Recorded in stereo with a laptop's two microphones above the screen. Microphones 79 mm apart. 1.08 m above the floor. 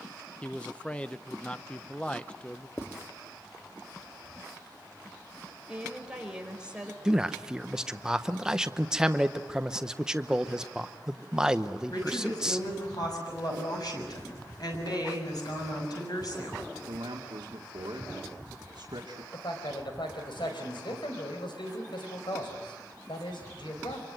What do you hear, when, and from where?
0.4 s a man speaking: 15° left (ahead or behind), 1.0 m
2.8 s writing: 30° left (ahead or behind), 1.8 m
5.7 s a woman speaking: 10° right (ahead or behind), 5.5 m
7.0 s a man speaking: 10° right (ahead or behind), 0.8 m
11.9 s a woman speaking: 55° left (ahead or behind), 6.5 m
16.9 s a man speaking: 70° right (ahead or behind), 2 m
19.3 s a man speaking: 85° left, 5 m